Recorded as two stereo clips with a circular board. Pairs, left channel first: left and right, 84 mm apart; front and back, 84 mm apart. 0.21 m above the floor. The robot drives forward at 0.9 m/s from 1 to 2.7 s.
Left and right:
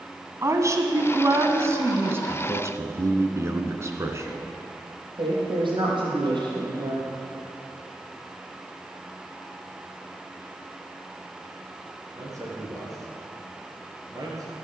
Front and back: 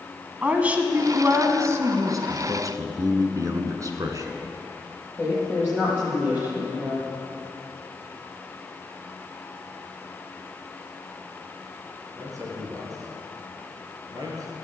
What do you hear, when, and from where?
0.4 s a woman speaking: 115° right, 1.6 m; by 2.2 s 145° right, 2 m
2.3 s a man speaking: 130° right, 1.6 m; by 4.5 s 140° right, 1.8 m
5.2 s a woman speaking: 110° right, 6 m
12.2 s a man speaking: 135° right, 4 m